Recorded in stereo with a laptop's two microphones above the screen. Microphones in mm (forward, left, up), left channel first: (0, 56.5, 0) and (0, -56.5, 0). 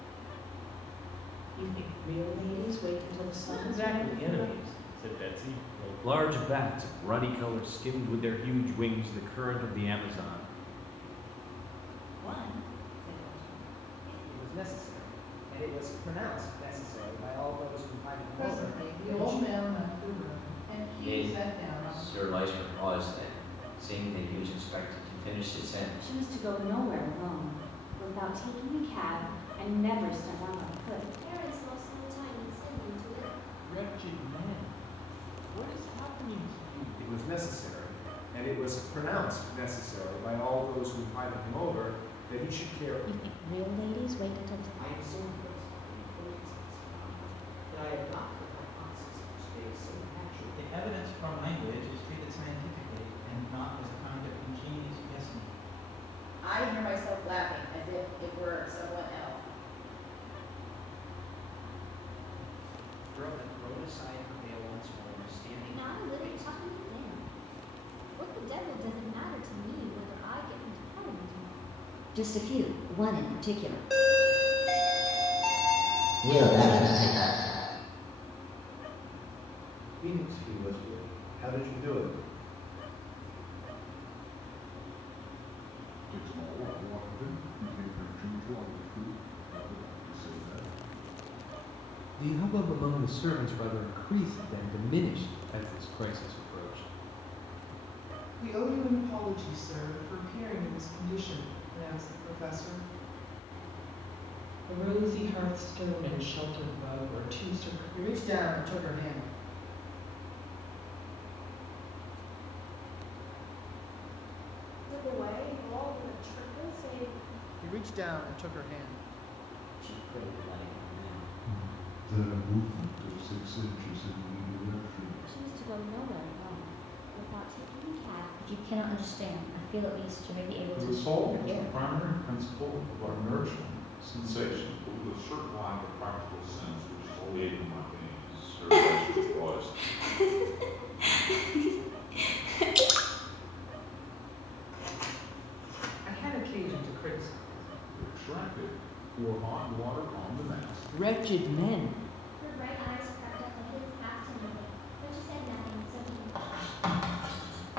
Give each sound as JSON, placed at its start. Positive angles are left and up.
{"t": 1.6, "sound": "a woman speaking", "side_deg": -50, "distance_m": 1.9}
{"t": 3.5, "sound": "a man speaking", "side_deg": 10, "distance_m": 0.9}
{"t": 6.0, "sound": "a man speaking", "side_deg": -10, "distance_m": 0.7}
{"t": 12.2, "sound": "a woman speaking", "side_deg": 20, "distance_m": 1.8}
{"t": 14.3, "sound": "a man speaking", "side_deg": -25, "distance_m": 0.6}
{"t": 18.4, "sound": "a woman speaking", "side_deg": -55, "distance_m": 2.5}
{"t": 21.0, "sound": "a man speaking", "side_deg": -60, "distance_m": 2.5}
{"t": 26.0, "sound": "a woman speaking", "side_deg": -15, "distance_m": 2.0}
{"t": 31.1, "sound": "a woman speaking", "side_deg": -40, "distance_m": 3.0}
{"t": 33.6, "sound": "a man speaking", "side_deg": 45, "distance_m": 0.7}
{"t": 37.0, "sound": "a man speaking", "side_deg": 20, "distance_m": 1.8}
{"t": 43.1, "sound": "a woman speaking", "side_deg": 40, "distance_m": 0.5}
{"t": 44.8, "sound": "a man speaking", "side_deg": -50, "distance_m": 2.5}
{"t": 50.6, "sound": "a man speaking", "side_deg": -40, "distance_m": 3.0}
{"t": 56.4, "sound": "a woman speaking", "side_deg": -15, "distance_m": 2.0}
{"t": 63.1, "sound": "a man speaking", "side_deg": 5, "distance_m": 1.2}
{"t": 65.7, "sound": "a woman speaking", "side_deg": -40, "distance_m": 0.7}
{"t": 72.2, "sound": "a woman speaking", "side_deg": 5, "distance_m": 1.1}
{"t": 73.9, "sound": "a doorbell", "side_deg": 0, "distance_m": 0.7}
{"t": 80.0, "sound": "a man speaking", "side_deg": -25, "distance_m": 2.5}
{"t": 86.1, "sound": "a man speaking", "side_deg": -25, "distance_m": 0.9}
{"t": 92.2, "sound": "a man speaking", "side_deg": 45, "distance_m": 0.6}
{"t": 98.4, "sound": "a woman speaking", "side_deg": 0, "distance_m": 2.5}
{"t": 104.7, "sound": "a woman speaking", "side_deg": -75, "distance_m": 1.4}
{"t": 107.9, "sound": "a man speaking", "side_deg": -60, "distance_m": 3.0}
{"t": 114.9, "sound": "a woman speaking", "side_deg": 35, "distance_m": 1.3}
{"t": 117.6, "sound": "a man speaking", "side_deg": -5, "distance_m": 0.5}
{"t": 119.8, "sound": "a man speaking", "side_deg": 45, "distance_m": 1.4}
{"t": 121.5, "sound": "a man speaking", "side_deg": 35, "distance_m": 1.0}
{"t": 125.3, "sound": "a woman speaking", "side_deg": -45, "distance_m": 0.6}
{"t": 128.4, "sound": "a woman speaking", "side_deg": -70, "distance_m": 0.9}
{"t": 130.8, "sound": "a man speaking", "side_deg": -25, "distance_m": 3.0}
{"t": 134.9, "sound": "a man speaking", "side_deg": -15, "distance_m": 2.5}
{"t": 137.3, "sound": "a man speaking", "side_deg": -60, "distance_m": 1.2}
{"t": 138.7, "sound": "a giggle", "side_deg": 70, "distance_m": 0.9}
{"t": 142.8, "sound": "dripping", "side_deg": -5, "distance_m": 0.6}
{"t": 144.7, "sound": "scissors", "side_deg": 20, "distance_m": 0.6}
{"t": 146.1, "sound": "a man speaking", "side_deg": -20, "distance_m": 3.0}
{"t": 147.9, "sound": "a man speaking", "side_deg": -25, "distance_m": 0.9}
{"t": 150.9, "sound": "a man speaking", "side_deg": 45, "distance_m": 0.7}
{"t": 152.4, "sound": "a woman speaking", "side_deg": -60, "distance_m": 1.5}
{"t": 156.3, "sound": "writing", "side_deg": -30, "distance_m": 0.8}